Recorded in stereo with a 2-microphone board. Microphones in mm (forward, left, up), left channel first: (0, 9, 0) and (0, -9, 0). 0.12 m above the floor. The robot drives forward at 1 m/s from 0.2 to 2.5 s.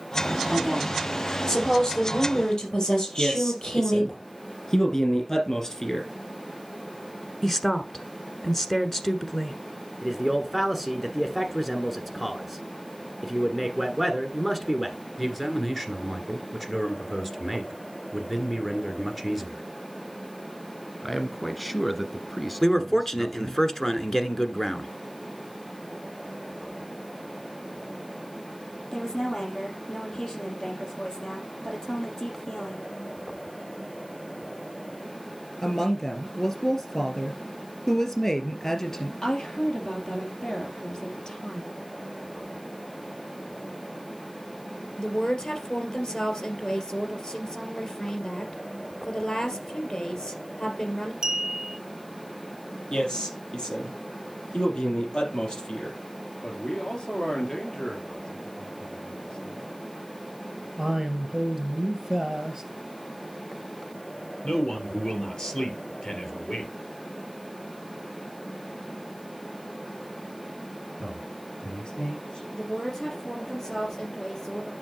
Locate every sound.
0.5 s a woman speaking: 35° left (ahead or behind), 5 m; by 4.2 s 50° left (ahead or behind), 3.5 m
3.2 s a man speaking: 30° left (ahead or behind), 3 m
7.4 s a woman speaking: 20° left (ahead or behind), 1.1 m
10.0 s a man speaking: 5° left (ahead or behind), 1.1 m
15.2 s a man speaking: 10° left (ahead or behind), 1.9 m
21.0 s a man speaking: 5° left (ahead or behind), 1.2 m
22.6 s a man speaking: 25° left (ahead or behind), 1.1 m
28.9 s a woman speaking: 45° left (ahead or behind), 4 m
35.6 s a woman speaking: 25° left (ahead or behind), 3 m
39.2 s a woman speaking: 50° left (ahead or behind), 2 m
45.0 s a woman speaking: 50° left (ahead or behind), 2.5 m
51.2 s a clink: 40° right (ahead or behind), 1.8 m
52.9 s a man speaking: 60° left (ahead or behind), 4 m
56.4 s a man speaking: 55° left (ahead or behind), 3 m
60.8 s a man speaking: 20° right (ahead or behind), 2 m
64.4 s a man speaking: 50° left (ahead or behind), 3 m
71.0 s a man speaking: 75° left (ahead or behind), 7 m
72.5 s a woman speaking: 30° left (ahead or behind), 4 m